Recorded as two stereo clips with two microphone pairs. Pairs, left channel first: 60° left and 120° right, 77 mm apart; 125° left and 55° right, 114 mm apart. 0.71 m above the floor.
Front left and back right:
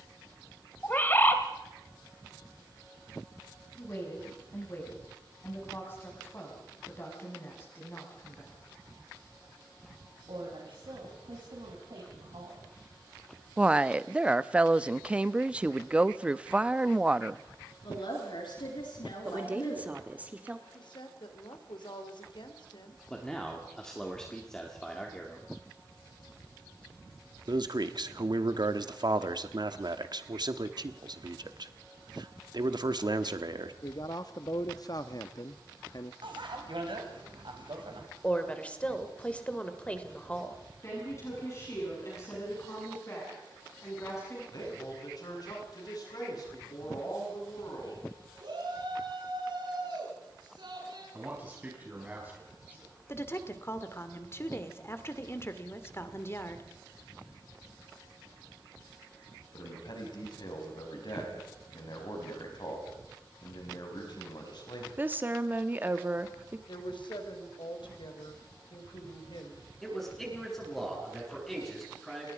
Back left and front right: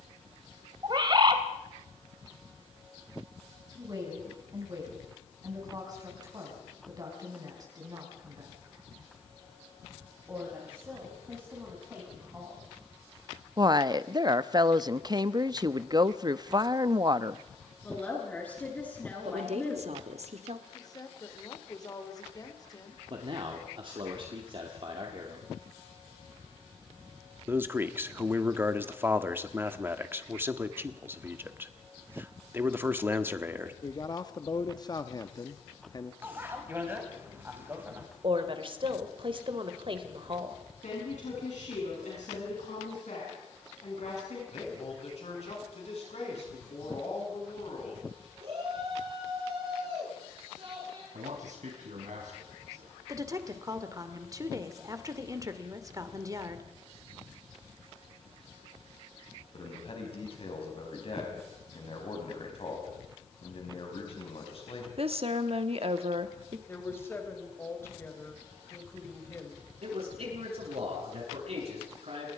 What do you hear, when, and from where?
0.8 s a bird: 5° right, 1.5 m
3.8 s a woman speaking: straight ahead, 5 m
10.3 s a woman speaking: 130° right, 4.5 m
13.6 s a woman speaking: 60° right, 0.5 m
17.8 s a woman speaking: 50° left, 9.5 m
19.2 s a woman speaking: 50° right, 1.8 m
20.7 s a woman speaking: 70° left, 3 m
23.1 s a man speaking: 20° right, 2 m
27.5 s a man speaking: 130° right, 1.2 m
33.8 s a man speaking: 80° left, 0.8 m
36.2 s a bicycle bell: 130° right, 3.5 m
38.2 s a woman speaking: 15° right, 2 m
40.8 s a woman speaking: 115° left, 7.5 m
44.5 s a man speaking: 95° left, 8.5 m
48.4 s a shout: 100° right, 8.5 m
51.1 s a man speaking: 50° right, 5 m
53.1 s a woman speaking: 5° left, 1.8 m
59.5 s a man speaking: 90° left, 5.5 m
65.0 s a woman speaking: 60° right, 1.3 m
66.7 s a woman speaking: 55° left, 3.5 m
69.8 s a man speaking: 25° right, 8.5 m